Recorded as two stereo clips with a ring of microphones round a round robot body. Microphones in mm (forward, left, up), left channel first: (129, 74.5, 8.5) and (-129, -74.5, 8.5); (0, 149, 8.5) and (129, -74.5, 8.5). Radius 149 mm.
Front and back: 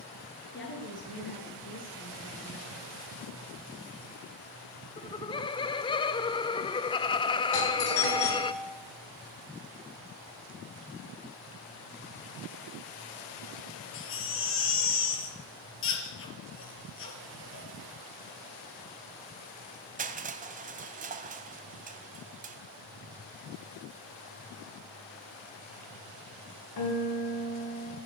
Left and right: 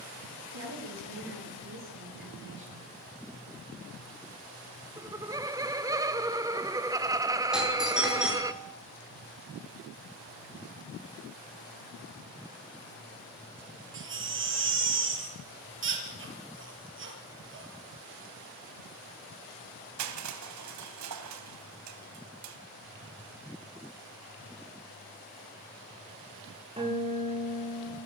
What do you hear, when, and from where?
0.5 s a woman speaking: 25° right, 8 m; by 2.9 s 15° right, 10.5 m
5.0 s laughter: 10° right, 1.0 m
7.5 s a doorbell: 25° left, 6.5 m
13.9 s a baby crying: 20° right, 5 m
20.0 s crushing: 85° right, 1.8 m
26.8 s a guitar: 5° left, 8.5 m